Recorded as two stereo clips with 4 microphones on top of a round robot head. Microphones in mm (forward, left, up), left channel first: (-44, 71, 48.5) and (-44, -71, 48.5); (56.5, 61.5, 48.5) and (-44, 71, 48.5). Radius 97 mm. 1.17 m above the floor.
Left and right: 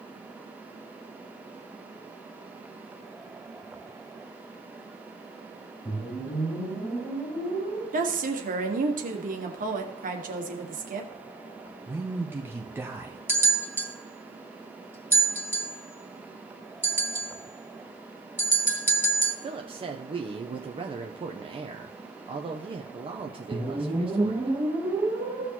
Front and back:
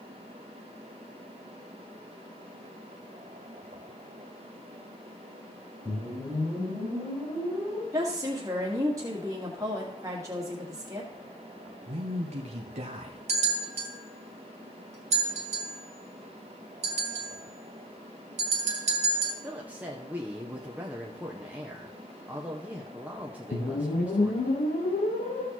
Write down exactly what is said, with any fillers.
Just suit her, and you too, being a poet, cried Josie with a skip. When did he die? Philip said we with a rather important air, although he had belonged to the illustrious order.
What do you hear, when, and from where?
5.8 s a whoosh: 25° left, 5 m
7.9 s a woman speaking: 115° right, 1.5 m
11.9 s a man speaking: 165° right, 0.7 m
13.3 s a bell: 165° right, 2.0 m
19.4 s a woman speaking: 115° right, 0.8 m
23.5 s a whoosh: 20° right, 1.0 m